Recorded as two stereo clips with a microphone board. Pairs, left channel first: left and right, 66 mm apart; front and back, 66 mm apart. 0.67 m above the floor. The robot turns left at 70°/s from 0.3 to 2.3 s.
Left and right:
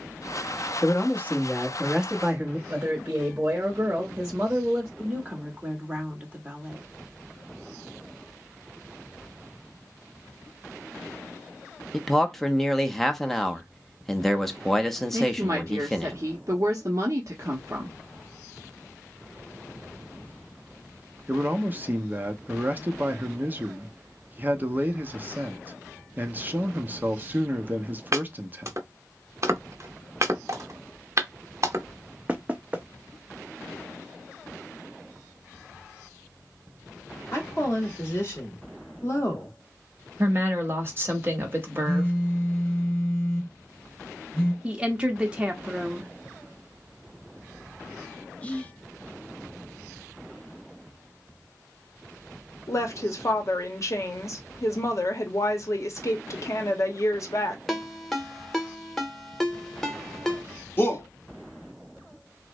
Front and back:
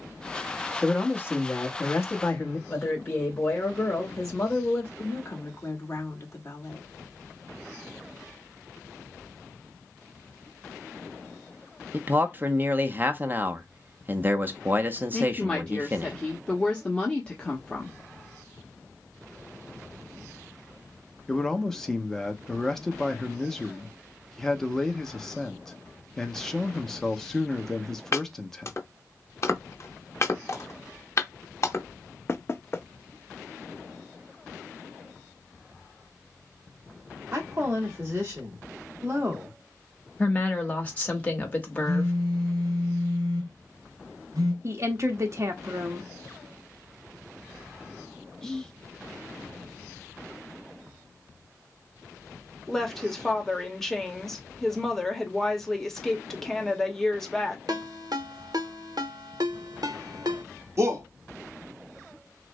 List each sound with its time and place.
0.8 s a man speaking: 70° left, 1.0 m; by 2.6 s 35° right, 1.0 m
2.7 s a man speaking: 35° right, 2.5 m
5.0 s a woman speaking: 30° right, 1.6 m
11.9 s a man speaking: 175° left, 0.6 m
15.1 s a woman speaking: 75° right, 0.9 m
21.3 s a man speaking: 75° right, 0.7 m
28.1 s chopping: 45° right, 0.8 m
32.3 s knocking: 30° right, 0.7 m
37.3 s a woman speaking: 135° left, 1.8 m
40.2 s a woman speaking: 55° right, 1.4 m
41.9 s a phone buzzing: 160° left, 2 m
44.6 s a woman speaking: 160° right, 0.7 m
48.4 s whispering: 65° left, 0.5 m
52.7 s a woman speaking: 85° left, 0.9 m
57.7 s a ringtone: 175° left, 0.8 m
60.8 s a shout: 140° left, 1.2 m